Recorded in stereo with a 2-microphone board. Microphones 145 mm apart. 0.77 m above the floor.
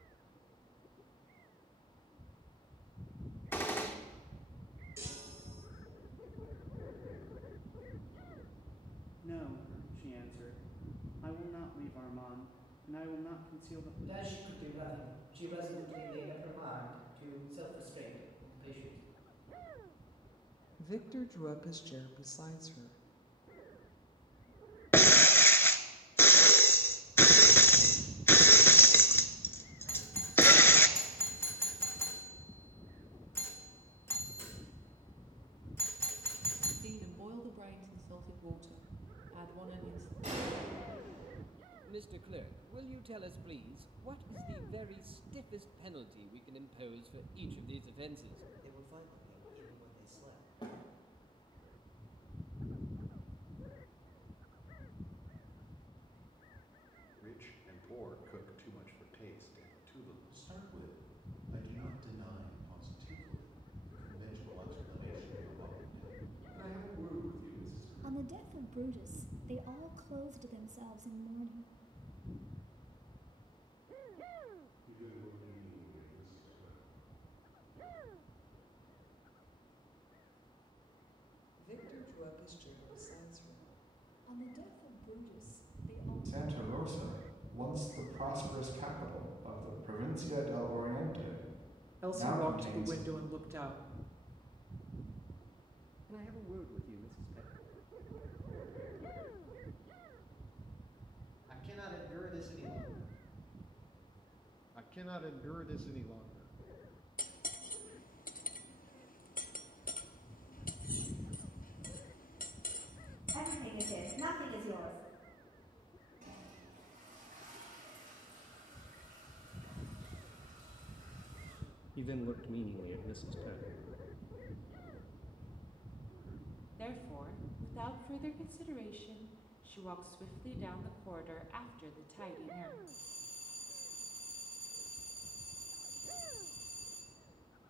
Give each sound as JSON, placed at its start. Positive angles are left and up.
{"t": 3.5, "sound": "a gunshot", "side_deg": 15, "distance_m": 1.5}
{"t": 5.0, "sound": "a chime", "side_deg": -20, "distance_m": 3.0}
{"t": 9.2, "sound": "a man speaking", "side_deg": 15, "distance_m": 1.7}
{"t": 14.0, "sound": "a man speaking", "side_deg": -45, "distance_m": 8.5}
{"t": 20.8, "sound": "a woman speaking", "side_deg": 25, "distance_m": 1.0}
{"t": 24.9, "sound": "breaking glass", "side_deg": 15, "distance_m": 0.7}
{"t": 29.9, "sound": "a doorbell", "side_deg": 15, "distance_m": 1.7}
{"t": 36.8, "sound": "a woman speaking", "side_deg": -55, "distance_m": 1.2}
{"t": 40.2, "sound": "a gunshot", "side_deg": -55, "distance_m": 6.5}
{"t": 41.7, "sound": "a man speaking", "side_deg": -40, "distance_m": 0.6}
{"t": 48.6, "sound": "a man speaking", "side_deg": -50, "distance_m": 2.5}
{"t": 50.6, "sound": "a thud", "side_deg": 35, "distance_m": 7.5}
{"t": 57.2, "sound": "a man speaking", "side_deg": 15, "distance_m": 2.0}
{"t": 60.3, "sound": "a man speaking", "side_deg": -35, "distance_m": 5.5}
{"t": 66.5, "sound": "a man speaking", "side_deg": -25, "distance_m": 8.0}
{"t": 68.0, "sound": "a woman speaking", "side_deg": -55, "distance_m": 1.1}
{"t": 74.9, "sound": "a man speaking", "side_deg": -50, "distance_m": 5.5}
{"t": 81.6, "sound": "a woman speaking", "side_deg": 75, "distance_m": 3.0}
{"t": 84.3, "sound": "a woman speaking", "side_deg": 70, "distance_m": 3.0}
{"t": 86.2, "sound": "a man speaking", "side_deg": -55, "distance_m": 5.0}
{"t": 92.0, "sound": "a woman speaking", "side_deg": -20, "distance_m": 1.8}
{"t": 96.1, "sound": "a man speaking", "side_deg": -15, "distance_m": 0.8}
{"t": 101.5, "sound": "a man speaking", "side_deg": -5, "distance_m": 5.5}
{"t": 104.8, "sound": "a man speaking", "side_deg": 10, "distance_m": 0.9}
{"t": 107.2, "sound": "cutlery clinking", "side_deg": 75, "distance_m": 0.6}
{"t": 113.3, "sound": "a woman speaking", "side_deg": -35, "distance_m": 6.5}
{"t": 116.2, "sound": "a toilet flushing", "side_deg": -80, "distance_m": 9.5}
{"t": 122.0, "sound": "a man speaking", "side_deg": 35, "distance_m": 0.8}
{"t": 126.8, "sound": "a woman speaking", "side_deg": 10, "distance_m": 1.6}
{"t": 132.9, "sound": "a bell", "side_deg": 45, "distance_m": 3.0}